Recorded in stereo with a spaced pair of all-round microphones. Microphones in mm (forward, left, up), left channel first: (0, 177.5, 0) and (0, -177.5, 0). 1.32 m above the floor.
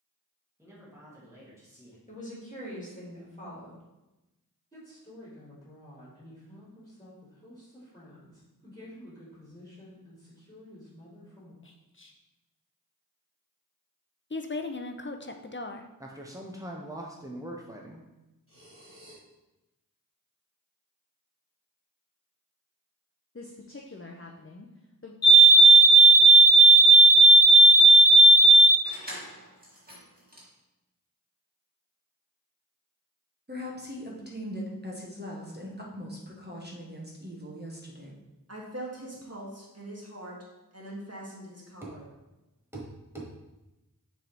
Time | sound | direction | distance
0.6 | a man speaking | 10° right (ahead or behind) | 2.5 m
2.1 | a woman speaking | 20° left (ahead or behind) | 2.5 m
4.7 | a woman speaking | 15° left (ahead or behind) | 3 m
11.6 | whispering | 35° left (ahead or behind) | 0.6 m
14.3 | a woman speaking | 35° left (ahead or behind) | 0.5 m
16.0 | a man speaking | 10° right (ahead or behind) | 0.6 m
18.5 | breathing | 40° right (ahead or behind) | 2.5 m
23.4 | a woman speaking | 35° left (ahead or behind) | 0.5 m
25.2 | a fire alarm | 45° left (ahead or behind) | 1.8 m
28.9 | keys jangling | 25° right (ahead or behind) | 1.8 m
33.5 | a woman speaking | 30° right (ahead or behind) | 1.0 m
38.5 | a woman speaking | 45° right (ahead or behind) | 1.6 m
41.8 | a thud | 5° right (ahead or behind) | 1.1 m